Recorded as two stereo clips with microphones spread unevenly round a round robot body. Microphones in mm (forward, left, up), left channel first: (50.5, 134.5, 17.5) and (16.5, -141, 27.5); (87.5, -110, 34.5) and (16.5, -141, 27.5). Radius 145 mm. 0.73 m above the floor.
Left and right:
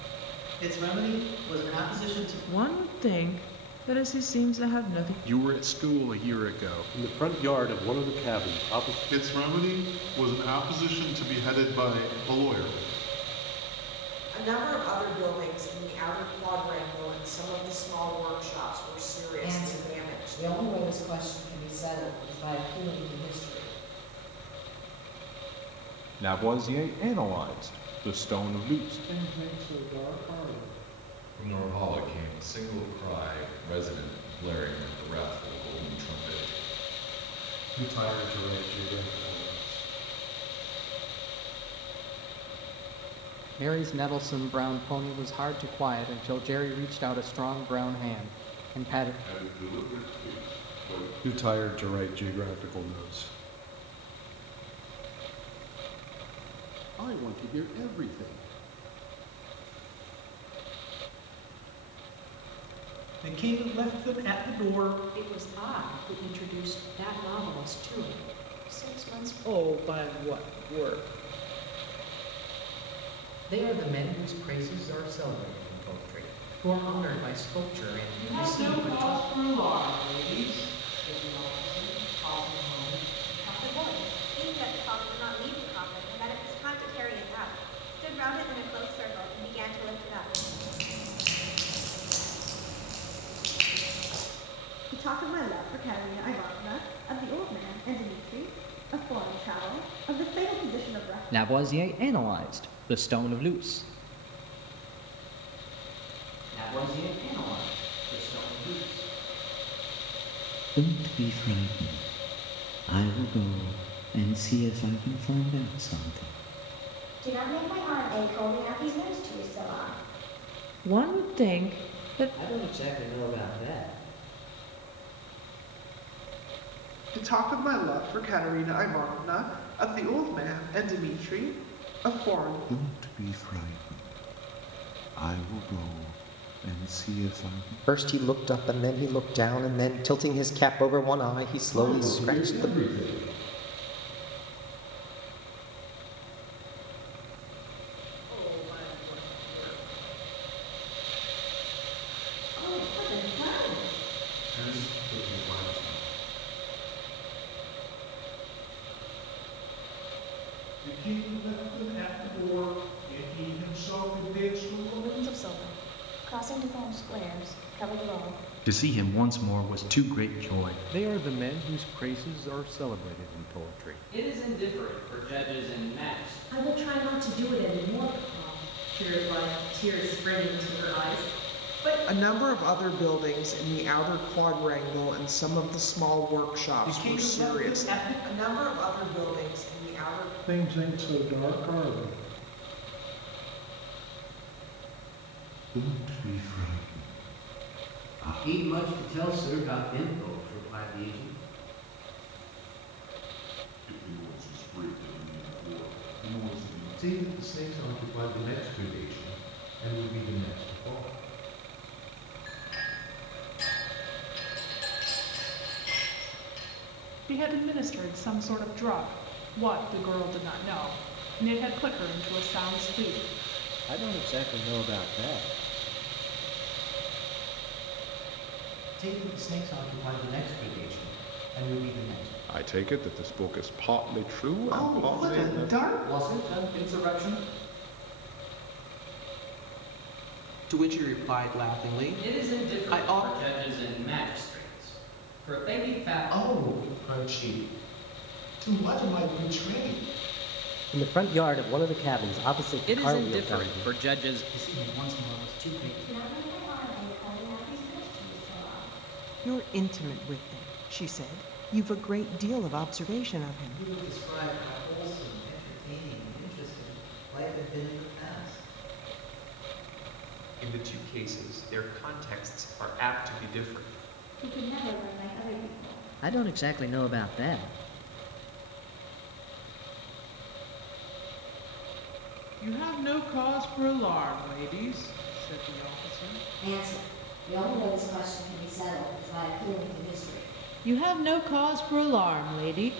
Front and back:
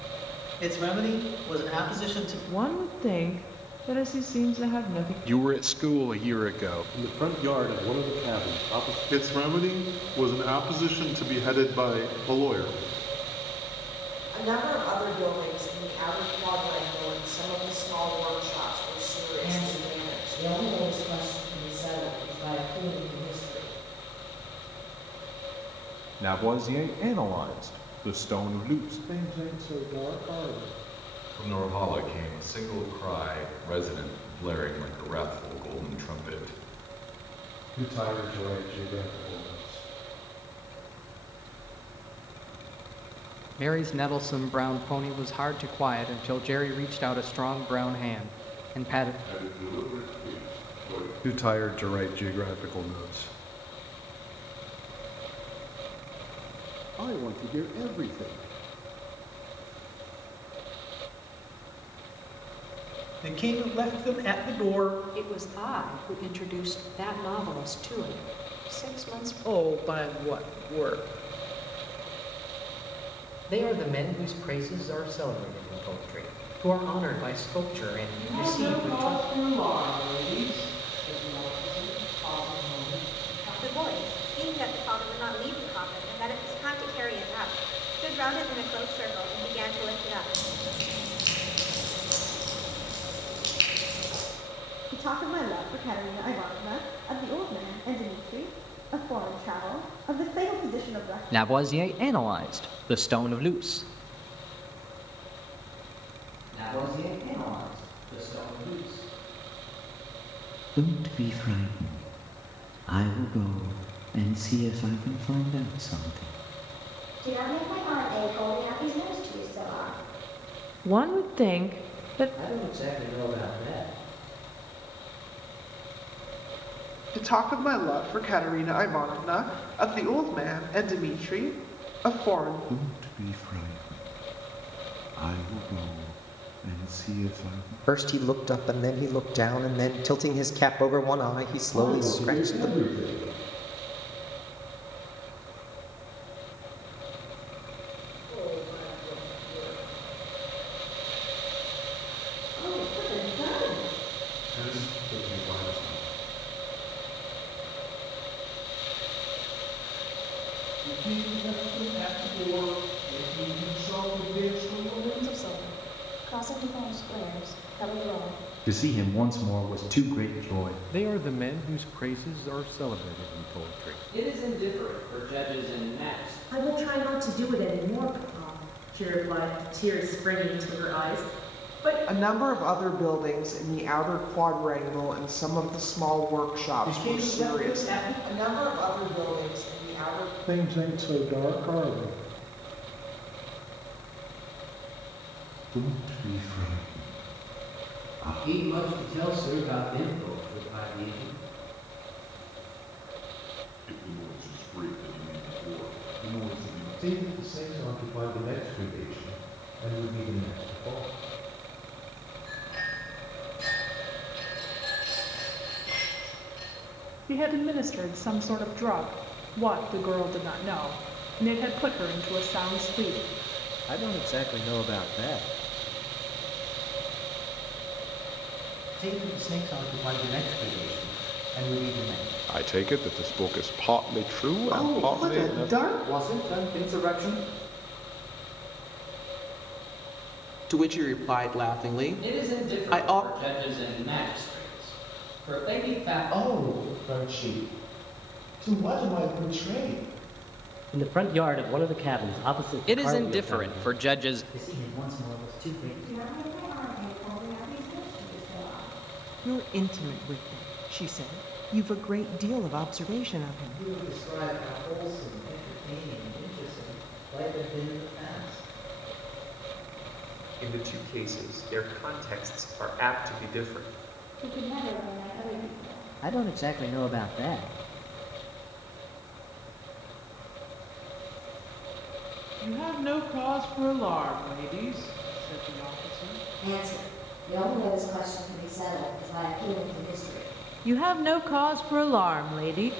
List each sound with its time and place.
0.6 s a man speaking: 75° right, 5 m; by 2.4 s 70° right, 4.5 m
2.5 s a woman speaking: 100° left, 0.6 m
5.2 s a man speaking: 80° right, 0.7 m
6.9 s a man speaking: 165° left, 0.9 m
9.1 s a man speaking: 105° right, 1.8 m
14.3 s a woman speaking: 155° right, 3.5 m
19.4 s a woman speaking: 155° left, 3.5 m
26.2 s a man speaking: 170° right, 0.8 m
29.1 s a man speaking: 125° right, 1.5 m
31.4 s a man speaking: 45° right, 3.5 m
37.8 s a man speaking: 115° left, 3.5 m
43.6 s a man speaking: 45° right, 0.7 m
49.2 s a man speaking: 150° left, 7 m
51.2 s a man speaking: 35° right, 1.1 m
57.0 s a man speaking: 125° right, 1.0 m
63.2 s a man speaking: 60° right, 3 m
65.2 s a woman speaking: 60° right, 3 m
69.5 s a woman speaking: 50° right, 1.2 m
73.5 s a man speaking: 50° right, 2.5 m
78.2 s a woman speaking: 125° left, 6.5 m
83.6 s a woman speaking: 70° right, 3 m
90.3 s dripping: 135° right, 4 m
94.9 s a woman speaking: 150° right, 1.2 m
101.3 s a man speaking: 95° right, 0.5 m
106.5 s a man speaking: 165° left, 6 m
110.8 s a man speaking: 120° left, 0.7 m
117.2 s a woman speaking: 175° right, 4.5 m
120.8 s a woman speaking: 120° right, 0.6 m
122.4 s a man speaking: 150° left, 2 m
127.2 s a woman speaking: 55° right, 1.9 m
132.7 s a man speaking: 160° left, 0.6 m
137.9 s a man speaking: 15° left, 0.7 m
141.7 s a man speaking: 135° left, 5.5 m
148.3 s a woman speaking: 60° left, 3 m
152.6 s a woman speaking: 95° left, 2.5 m
154.5 s a man speaking: 135° right, 3.5 m
160.8 s a man speaking: 140° left, 5 m
165.0 s a woman speaking: 10° right, 2.5 m
168.7 s a man speaking: 75° left, 0.7 m
170.9 s a man speaking: 15° right, 0.8 m
174.1 s a man speaking: 170° left, 5.5 m
176.5 s a woman speaking: 115° right, 7.5 m
182.1 s a woman speaking: 100° left, 0.8 m
186.8 s a man speaking: 90° left, 2.5 m
188.2 s a woman speaking: 150° right, 3.5 m
190.5 s a man speaking: 140° right, 1.3 m
195.7 s a man speaking: 145° right, 1.9 m
198.4 s a man speaking: 165° left, 6.5 m
203.9 s a man speaking: 90° right, 4 m
207.0 s a man speaking: 125° left, 2 m
212.5 s a clink: 100° left, 6 m
217.3 s a woman speaking: 110° right, 1.4 m
223.9 s a man speaking: 25° right, 1.2 m
229.0 s a man speaking: 85° right, 4 m
232.5 s a man speaking: 75° right, 0.7 m
234.7 s a woman speaking: 110° right, 2 m
236.0 s a man speaking: 95° right, 2.5 m
240.7 s a woman speaking: 70° right, 1.5 m
242.2 s a man speaking: 150° right, 3.5 m
246.3 s a woman speaking: 120° left, 3 m
250.9 s a man speaking: 150° left, 0.7 m
252.9 s a man speaking: 70° right, 0.6 m
254.5 s a man speaking: 95° left, 2.5 m
256.0 s a woman speaking: 85° left, 6 m
259.4 s a woman speaking: 165° left, 0.5 m
263.7 s a man speaking: 120° left, 2.5 m
270.6 s a man speaking: 105° right, 2.5 m
274.4 s a woman speaking: 135° left, 1.5 m
276.2 s a man speaking: 65° left, 0.5 m
282.6 s a woman speaking: 120° left, 1.1 m
286.6 s a woman speaking: 170° right, 6 m
290.9 s a woman speaking: 140° right, 0.6 m